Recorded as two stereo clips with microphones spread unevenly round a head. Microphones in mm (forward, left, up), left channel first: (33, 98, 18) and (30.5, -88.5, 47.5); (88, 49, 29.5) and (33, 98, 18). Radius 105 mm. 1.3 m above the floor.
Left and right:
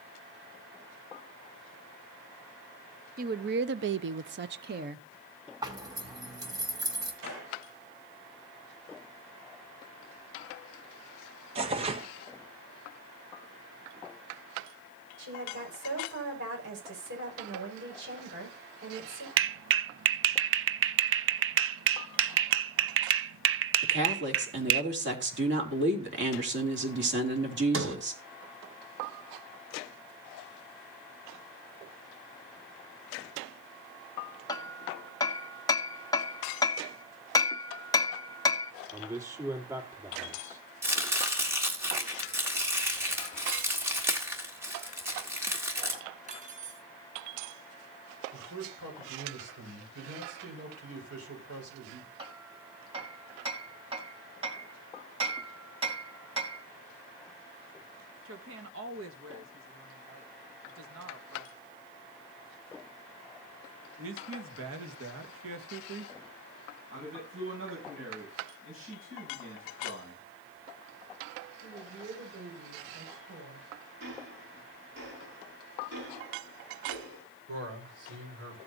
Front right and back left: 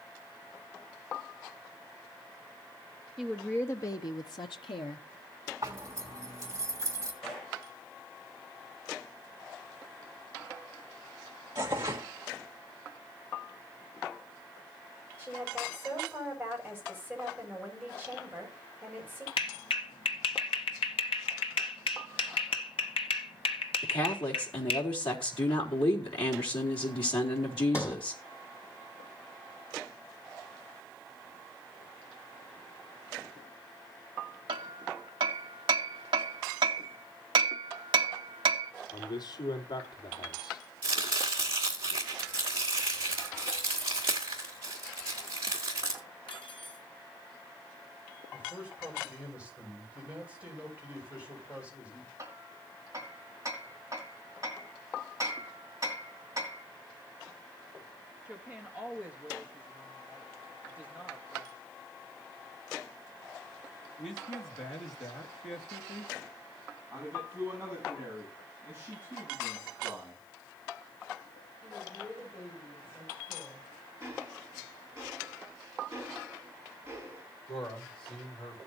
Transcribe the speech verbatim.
He would rear the baby with such care. She had got so far about as to sit up in the windy chamber, and it seemed... The Catholics and the other sects do not believe that Anderson is a descendant of Jesus. On this, she went back to the house. The first propagandist thing did not stand up to the official press as he... Chopin always wears his own light. Does not. Is he as bad as that, she asked quickly? Out of it flew another canary, and she too began to cry. She was near the baby with such care. Laura, seeing her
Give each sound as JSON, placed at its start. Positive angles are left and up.
{"t": 3.2, "sound": "a woman speaking", "azimuth_deg": -135, "distance_m": 0.7}
{"t": 5.6, "sound": "a zipper", "azimuth_deg": -155, "distance_m": 1.4}
{"t": 7.2, "sound": "a gunshot", "azimuth_deg": -90, "distance_m": 7.0}
{"t": 11.6, "sound": "tearing paper", "azimuth_deg": -155, "distance_m": 1.0}
{"t": 15.2, "sound": "a woman speaking", "azimuth_deg": -125, "distance_m": 6.0}
{"t": 19.4, "sound": "a clap", "azimuth_deg": -70, "distance_m": 0.8}
{"t": 23.8, "sound": "a woman speaking", "azimuth_deg": -60, "distance_m": 3.5}
{"t": 27.7, "sound": "a sliding door", "azimuth_deg": -115, "distance_m": 1.8}
{"t": 34.5, "sound": "hammering", "azimuth_deg": 165, "distance_m": 0.8}
{"t": 38.9, "sound": "a man speaking", "azimuth_deg": -15, "distance_m": 4.0}
{"t": 40.8, "sound": "chopping", "azimuth_deg": -165, "distance_m": 1.5}
{"t": 46.3, "sound": "cutlery clinking", "azimuth_deg": -45, "distance_m": 1.7}
{"t": 48.3, "sound": "a man speaking", "azimuth_deg": -115, "distance_m": 5.0}
{"t": 52.2, "sound": "hammering", "azimuth_deg": -150, "distance_m": 2.0}
{"t": 58.2, "sound": "a woman speaking", "azimuth_deg": -120, "distance_m": 1.6}
{"t": 64.0, "sound": "a man speaking", "azimuth_deg": -80, "distance_m": 2.0}
{"t": 66.9, "sound": "a man speaking", "azimuth_deg": -120, "distance_m": 9.5}
{"t": 71.6, "sound": "a woman speaking", "azimuth_deg": -125, "distance_m": 6.0}
{"t": 74.0, "sound": "ticking", "azimuth_deg": -130, "distance_m": 8.5}
{"t": 77.5, "sound": "a man speaking", "azimuth_deg": -85, "distance_m": 5.5}